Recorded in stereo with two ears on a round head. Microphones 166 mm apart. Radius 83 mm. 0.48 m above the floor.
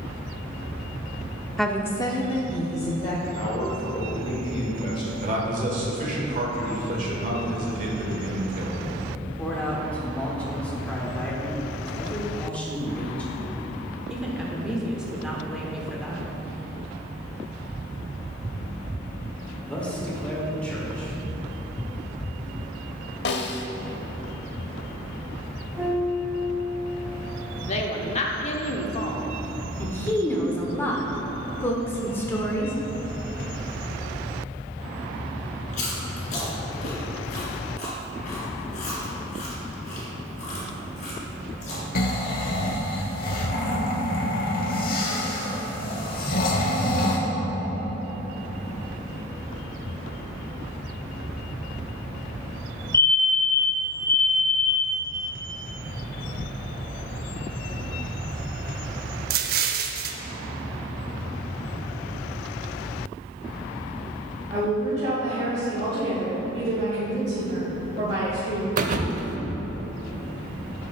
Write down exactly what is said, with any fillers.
Having studied my needs in that power for opening the inquest, and I possess sufficient cartridges that should not hesitate to begin the killing. Poured out tumultuous cry violent, every passion raged. Even Epimetheus would not blame me for that. Thus declared the church. They were not in uniform. And he knows a lot. Books and stories. I will root out the heresy altogether, either by convincing her or by excluding her.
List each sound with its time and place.
1.6 s a woman speaking: centre (ahead or behind), 0.7 m; by 3.1 s 35° left (ahead or behind), 1.4 m
3.2 s a man speaking: 30° left (ahead or behind), 1.9 m
5.2 s a man speaking: 45° right (ahead or behind), 1.7 m
9.2 s a man speaking: 5° left (ahead or behind), 1.3 m
14.1 s a woman speaking: 5° right (ahead or behind), 1.4 m
19.7 s a man speaking: 5° left (ahead or behind), 1.9 m
23.2 s a snare drum: 60° left (ahead or behind), 0.7 m
25.8 s a piano: 10° right (ahead or behind), 2 m
27.7 s a woman speaking: 35° left (ahead or behind), 1.0 m
29.8 s a woman speaking: 15° left (ahead or behind), 1.3 m
35.7 s chewing: 40° left (ahead or behind), 2.5 m
42.0 s snoring: 50° left (ahead or behind), 1.1 m
52.9 s a fire alarm: 15° left (ahead or behind), 1.8 m
59.3 s an explosion: 55° right (ahead or behind), 0.6 m
64.5 s a woman speaking: 40° right (ahead or behind), 3 m
68.8 s a thud: 45° right (ahead or behind), 0.7 m